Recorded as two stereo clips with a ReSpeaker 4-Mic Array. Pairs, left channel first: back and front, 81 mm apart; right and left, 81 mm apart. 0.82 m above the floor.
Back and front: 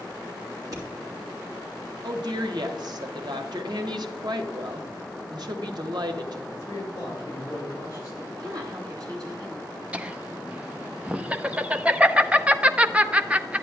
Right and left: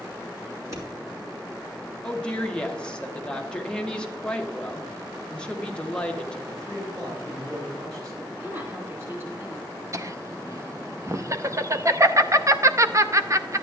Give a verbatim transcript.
Oh dear, yes, said the doctor. Annie is quite well, and she'll be delighted. Three o'clock. Cannot help but change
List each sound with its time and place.
0.5 s scissors: 40° left, 2.5 m
2.0 s a woman speaking: 15° right, 1.0 m
6.5 s a man speaking: 130° left, 5 m
8.3 s a woman speaking: 35° left, 3.5 m
9.9 s laughter: 65° left, 0.5 m